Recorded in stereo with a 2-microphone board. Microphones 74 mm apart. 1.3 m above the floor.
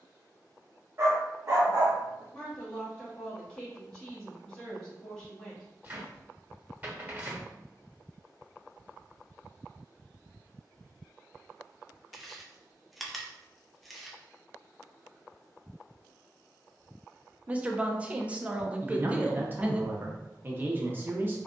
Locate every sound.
1.0 s a dog barking: 40° right (ahead or behind), 1.1 m
2.3 s a woman speaking: 10° left (ahead or behind), 1.6 m
5.8 s a cupboard door: 20° right (ahead or behind), 1.3 m
12.1 s chewing: centre (ahead or behind), 0.5 m
17.5 s a woman speaking: 15° right (ahead or behind), 0.5 m
18.8 s a man speaking: 25° right (ahead or behind), 0.7 m